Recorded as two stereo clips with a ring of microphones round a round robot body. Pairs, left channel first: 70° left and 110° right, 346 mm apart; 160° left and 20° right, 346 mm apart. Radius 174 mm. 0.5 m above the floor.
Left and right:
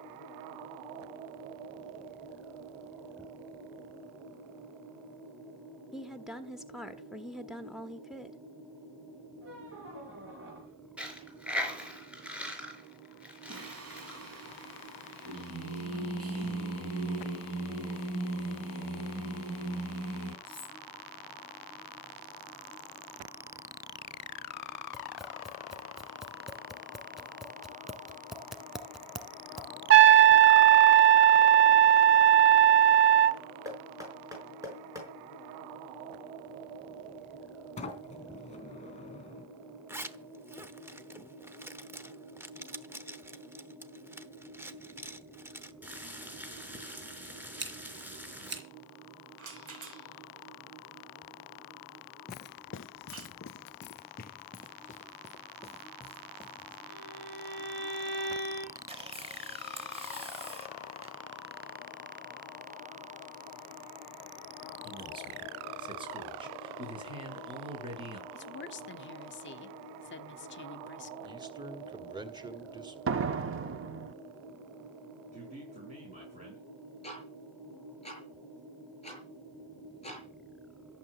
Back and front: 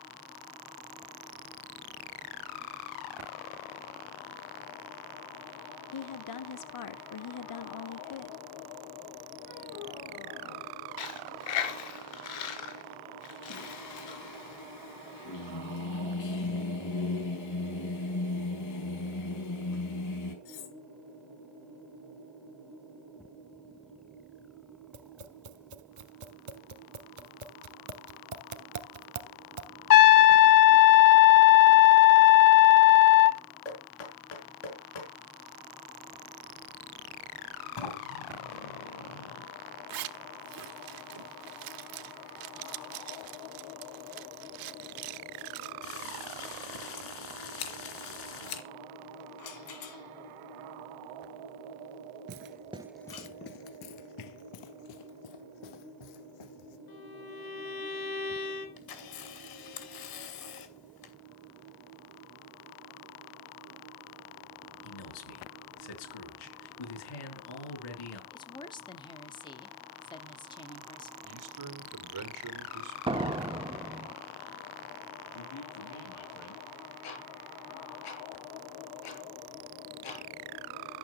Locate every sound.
5.9 s a woman speaking: 160° left, 1.1 m
9.4 s a squeak: 170° right, 5 m
11.0 s a dropped coin: 160° left, 4.5 m
13.5 s singing: 165° right, 5 m
20.4 s cutlery clinking: 145° left, 4 m
24.9 s tapping: 25° right, 1.3 m
29.9 s a trumpet: 170° right, 0.6 m
33.6 s knocking: 165° left, 5.5 m
37.8 s a sliding door: 140° left, 3 m
39.9 s a zipper: 30° right, 0.9 m
45.8 s boiling: 160° left, 4 m
47.6 s scissors: 175° right, 4 m
49.4 s a rattle: 165° right, 2.5 m
52.3 s footsteps: 10° left, 0.6 m; by 56.8 s 145° left, 2 m
56.9 s a violin: 175° right, 6 m
58.8 s a camera shutter: 175° left, 3 m
64.8 s a man speaking: 170° left, 5.5 m
68.3 s a woman speaking: 90° left, 1.3 m
71.3 s a man speaking: 40° right, 2.0 m
73.1 s a door slam: 90° right, 1.0 m
75.3 s a man speaking: 175° left, 7 m
77.0 s ticking: 140° left, 8.5 m